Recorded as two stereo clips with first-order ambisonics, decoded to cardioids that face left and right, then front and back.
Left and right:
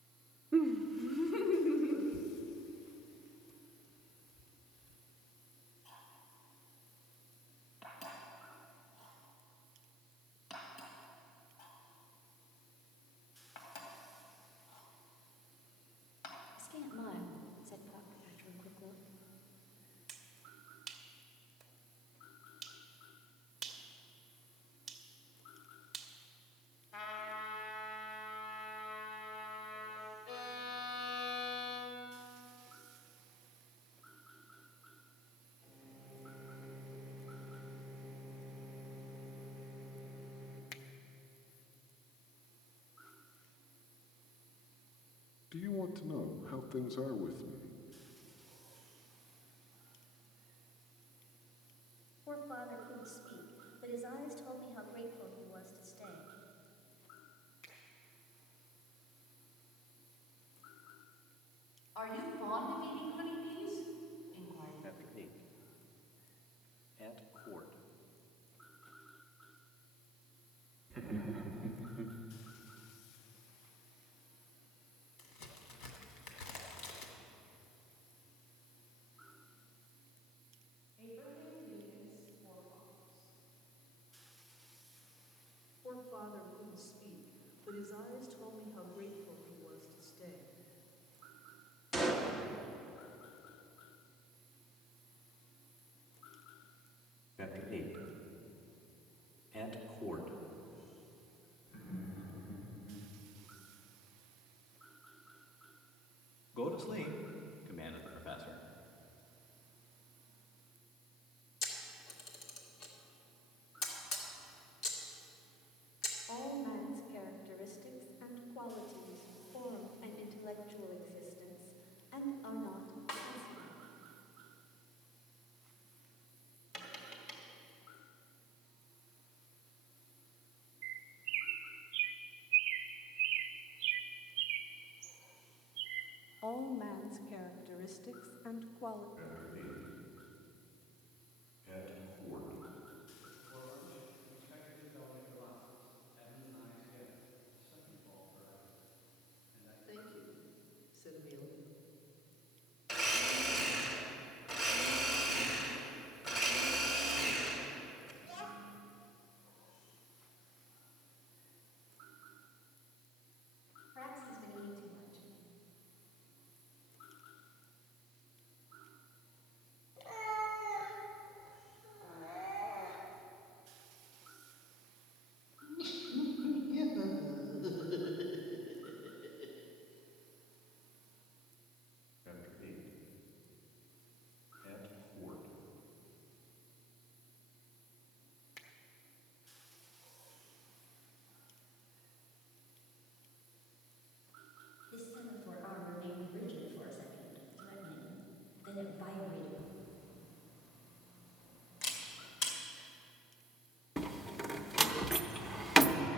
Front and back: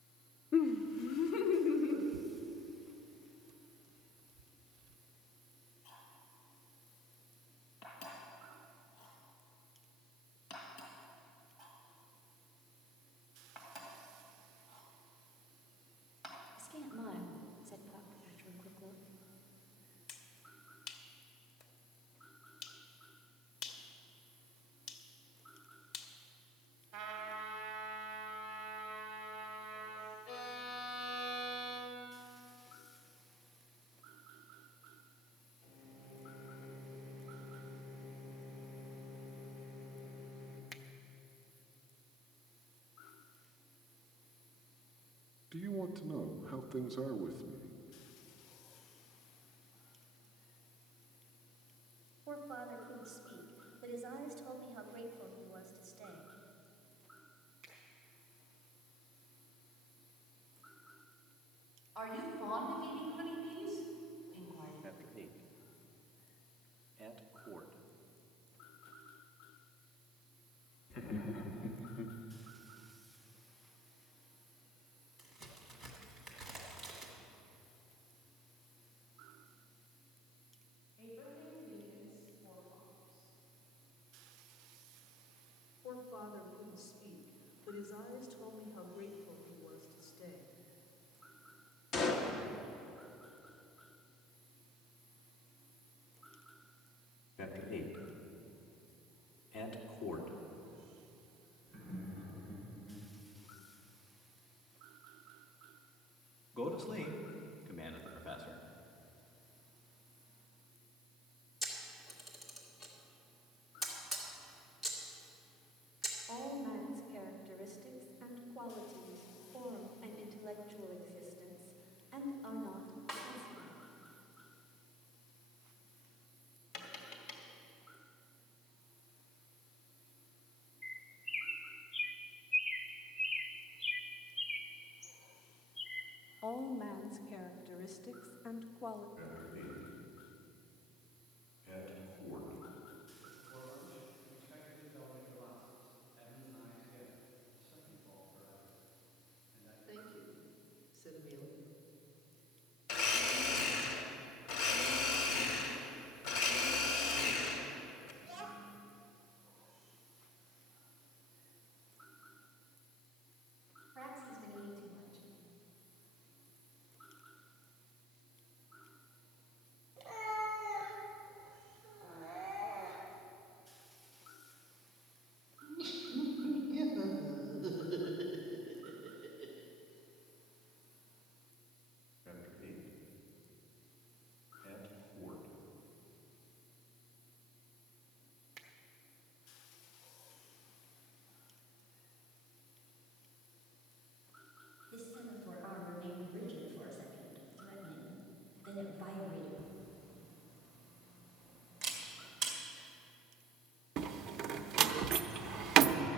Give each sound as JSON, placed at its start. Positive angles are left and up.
{"t": 0.5, "sound": "laughter", "azimuth_deg": -15, "distance_m": 0.7}
{"t": 2.1, "sound": "tearing paper", "azimuth_deg": 170, "distance_m": 0.6}
{"t": 5.8, "sound": "cutlery clinking", "azimuth_deg": 25, "distance_m": 4.0}
{"t": 11.6, "sound": "cutlery clinking", "azimuth_deg": 85, "distance_m": 2.5}
{"t": 16.6, "sound": "a woman speaking", "azimuth_deg": 85, "distance_m": 1.5}
{"t": 20.1, "sound": "a finger snap", "azimuth_deg": -20, "distance_m": 0.9}
{"t": 26.9, "sound": "a trumpet", "azimuth_deg": 140, "distance_m": 1.4}
{"t": 30.3, "sound": "a violin", "azimuth_deg": 55, "distance_m": 1.7}
{"t": 35.6, "sound": "a microwave", "azimuth_deg": 35, "distance_m": 1.9}
{"t": 40.7, "sound": "a finger snap", "azimuth_deg": 75, "distance_m": 0.5}
{"t": 45.5, "sound": "a man speaking", "azimuth_deg": 115, "distance_m": 0.7}
{"t": 52.3, "sound": "a woman speaking", "azimuth_deg": 145, "distance_m": 1.3}
{"t": 57.6, "sound": "a finger snap", "azimuth_deg": 125, "distance_m": 4.5}
{"t": 62.0, "sound": "a woman speaking", "azimuth_deg": 95, "distance_m": 3.0}
{"t": 64.8, "sound": "a man speaking", "azimuth_deg": 115, "distance_m": 0.8}
{"t": 70.9, "sound": "laughter", "azimuth_deg": -5, "distance_m": 0.8}
{"t": 75.2, "sound": "a crack", "azimuth_deg": 100, "distance_m": 1.7}
{"t": 81.0, "sound": "a woman speaking", "azimuth_deg": 30, "distance_m": 3.0}
{"t": 85.8, "sound": "a woman speaking", "azimuth_deg": 35, "distance_m": 1.8}
{"t": 91.9, "sound": "a gunshot", "azimuth_deg": 30, "distance_m": 1.2}
{"t": 97.4, "sound": "a man speaking", "azimuth_deg": 30, "distance_m": 1.6}
{"t": 101.7, "sound": "laughter", "azimuth_deg": 110, "distance_m": 5.0}
{"t": 106.5, "sound": "a man speaking", "azimuth_deg": 60, "distance_m": 1.1}
{"t": 111.6, "sound": "a camera shutter", "azimuth_deg": 85, "distance_m": 1.9}
{"t": 116.3, "sound": "a woman speaking", "azimuth_deg": 90, "distance_m": 1.8}
{"t": 123.1, "sound": "a snare drum", "azimuth_deg": 80, "distance_m": 2.5}
{"t": 126.7, "sound": "tapping", "azimuth_deg": 35, "distance_m": 2.0}
{"t": 130.8, "sound": "a bird", "azimuth_deg": -75, "distance_m": 0.6}
{"t": 136.4, "sound": "a woman speaking", "azimuth_deg": 50, "distance_m": 0.8}
{"t": 139.2, "sound": "a man speaking", "azimuth_deg": 50, "distance_m": 5.0}
{"t": 143.2, "sound": "a man speaking", "azimuth_deg": 110, "distance_m": 4.5}
{"t": 149.9, "sound": "a woman speaking", "azimuth_deg": 100, "distance_m": 2.0}
{"t": 152.9, "sound": "a blender", "azimuth_deg": 20, "distance_m": 1.8}
{"t": 158.2, "sound": "a child speaking", "azimuth_deg": 115, "distance_m": 2.0}
{"t": 163.9, "sound": "a woman speaking", "azimuth_deg": 95, "distance_m": 4.5}
{"t": 170.0, "sound": "a cat meowing", "azimuth_deg": 120, "distance_m": 2.0}
{"t": 175.6, "sound": "laughter", "azimuth_deg": 120, "distance_m": 1.6}
{"t": 182.2, "sound": "a man speaking", "azimuth_deg": 75, "distance_m": 3.0}
{"t": 188.6, "sound": "a finger snap", "azimuth_deg": 125, "distance_m": 1.2}
{"t": 194.9, "sound": "a woman speaking", "azimuth_deg": 100, "distance_m": 4.0}
{"t": 199.6, "sound": "a camera shutter", "azimuth_deg": 120, "distance_m": 2.0}
{"t": 204.0, "sound": "a door slam", "azimuth_deg": 175, "distance_m": 0.6}